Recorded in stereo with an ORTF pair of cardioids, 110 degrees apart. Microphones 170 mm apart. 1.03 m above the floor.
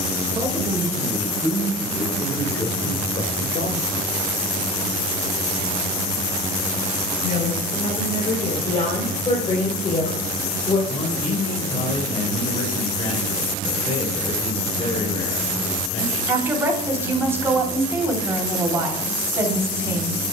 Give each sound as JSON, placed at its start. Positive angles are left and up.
{"t": 0.3, "sound": "a man speaking", "azimuth_deg": -20, "distance_m": 3.5}
{"t": 7.2, "sound": "a woman speaking", "azimuth_deg": 50, "distance_m": 4.0}
{"t": 8.7, "sound": "a woman speaking", "azimuth_deg": 30, "distance_m": 3.0}
{"t": 10.9, "sound": "a man speaking", "azimuth_deg": 35, "distance_m": 3.5}
{"t": 16.3, "sound": "a woman speaking", "azimuth_deg": -15, "distance_m": 3.0}